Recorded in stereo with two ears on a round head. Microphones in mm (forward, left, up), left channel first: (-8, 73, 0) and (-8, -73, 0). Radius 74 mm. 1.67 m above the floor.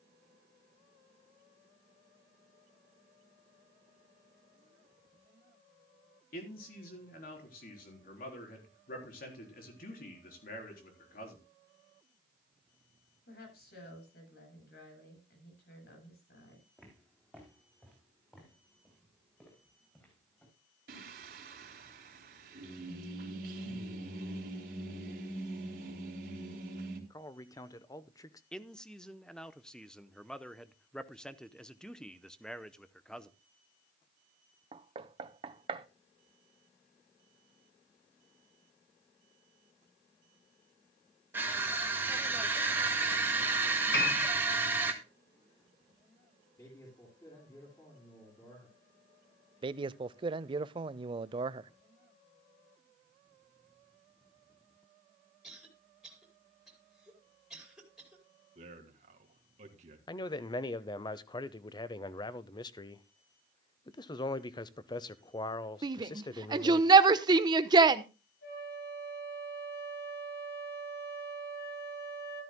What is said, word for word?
In season and out of season, her mother had represented as a duty this marriage with her cousin. "Perhaps so," said Letty dryly, and he turned on his side. Carl recounted all the tricks. In season and out of season, her mother had represented as a duty this marriage with her cousin. Baby is both good and beautiful, and you will adore her. Baby is both good and beautiful, and you will adore her. There now, again. I know that in many of them I was credited with having unraveled the mystery, but this was only because Professor Quarles Leaving, persisted in... and you'll never see me again!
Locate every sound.
6.3 s a man speaking: 60° left (ahead or behind), 4 m
13.3 s a woman speaking: 70° left (ahead or behind), 8.5 m
16.8 s footsteps: 5° left (ahead or behind), 5 m; by 20.5 s 15° left (ahead or behind), 8.5 m
20.9 s singing: 60° right (ahead or behind), 3.5 m
27.1 s a man speaking: 25° left (ahead or behind), 0.8 m
28.5 s a man speaking: 5° left (ahead or behind), 0.7 m
34.7 s knocking: 30° right (ahead or behind), 0.6 m
41.3 s crushing: 15° right (ahead or behind), 1.8 m
43.9 s a piano: 80° left, 4.5 m
46.6 s a man speaking: 20° left (ahead or behind), 9 m
49.6 s a man speaking: 30° right (ahead or behind), 0.6 m
55.4 s a cough: centre (ahead or behind), 4.5 m
58.5 s a man speaking: 45° right (ahead or behind), 2 m
60.1 s a man speaking: 25° left (ahead or behind), 0.7 m
65.8 s a shout: 25° right (ahead or behind), 0.8 m
68.4 s a flute: 70° left (ahead or behind), 8 m